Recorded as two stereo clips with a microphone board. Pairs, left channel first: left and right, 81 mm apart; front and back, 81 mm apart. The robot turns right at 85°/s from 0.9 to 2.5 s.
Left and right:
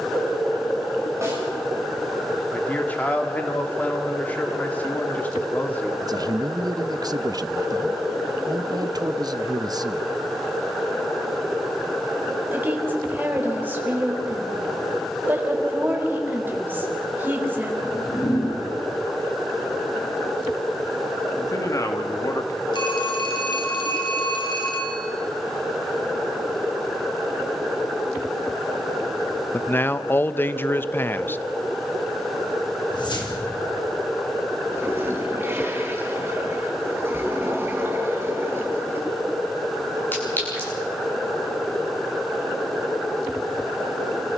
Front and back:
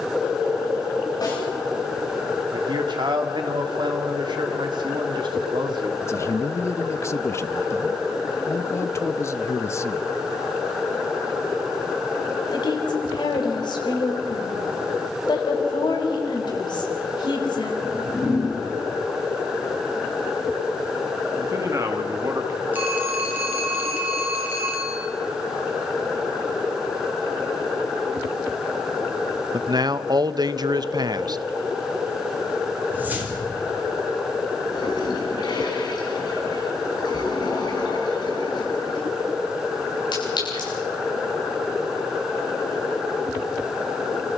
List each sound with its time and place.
1.2 s a snare drum: 40° right, 6.5 m; by 1.4 s 20° right, 6.5 m
2.5 s a man speaking: 160° left, 2.5 m
6.0 s a man speaking: 55° right, 0.8 m
12.5 s a woman speaking: 25° right, 4 m
17.8 s a whoosh: 90° left, 9.5 m
21.4 s a man speaking: 135° left, 2.5 m
22.7 s a phone ringing: 115° left, 4 m
29.5 s a man speaking: 150° left, 0.7 m
32.9 s a whoosh: 115° left, 4 m
34.7 s a toilet flushing: 30° right, 6 m
40.1 s a clink: 25° left, 9 m